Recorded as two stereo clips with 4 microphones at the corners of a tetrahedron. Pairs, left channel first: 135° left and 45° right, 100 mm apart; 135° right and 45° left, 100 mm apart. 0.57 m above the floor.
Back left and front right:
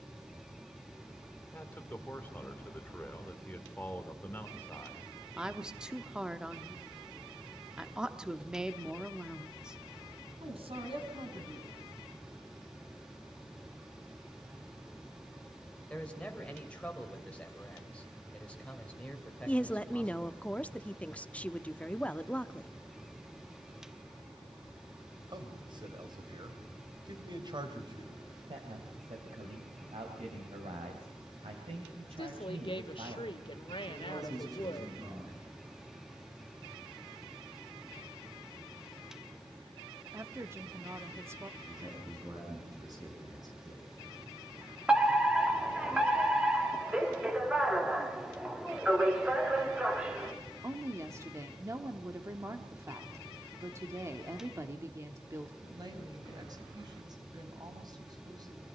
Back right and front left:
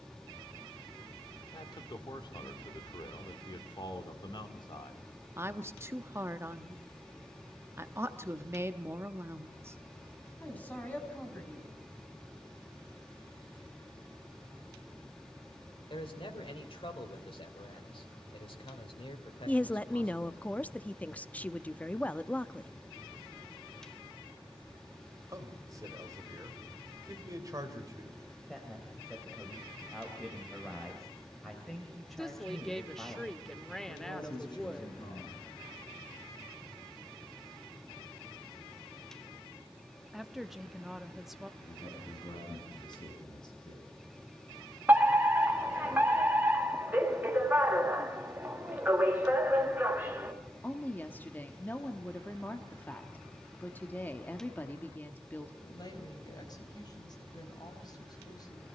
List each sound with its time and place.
1.5 s a man speaking: 160° right, 1.9 m
5.4 s a woman speaking: 30° left, 0.9 m
10.4 s a man speaking: 60° right, 3.5 m
15.9 s a man speaking: 150° right, 3 m
19.5 s a woman speaking: straight behind, 0.6 m
25.3 s a man speaking: 5° right, 2.5 m
28.5 s a man speaking: 45° right, 2.5 m
32.2 s a woman speaking: 140° left, 1.6 m
33.9 s a man speaking: 95° right, 7.5 m
40.1 s a woman speaking: 40° right, 0.7 m
41.6 s a man speaking: 95° right, 6.5 m
44.9 s a fire alarm: 20° left, 1.7 m
50.6 s a woman speaking: 80° right, 1.1 m
55.6 s a woman speaking: 90° right, 4 m